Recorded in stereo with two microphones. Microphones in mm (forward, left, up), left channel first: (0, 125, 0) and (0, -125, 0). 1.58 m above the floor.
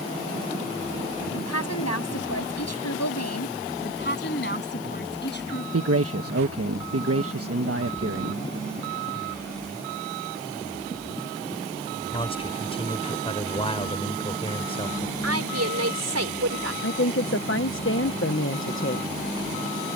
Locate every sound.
1.3 s a woman speaking: 90° left
3.8 s a woman speaking: 45° left (ahead or behind)
5.7 s a man speaking: 65° right (ahead or behind)
12.1 s a man speaking: 20° left (ahead or behind)
15.2 s a woman speaking: 85° right
16.8 s a woman speaking: 55° left (ahead or behind)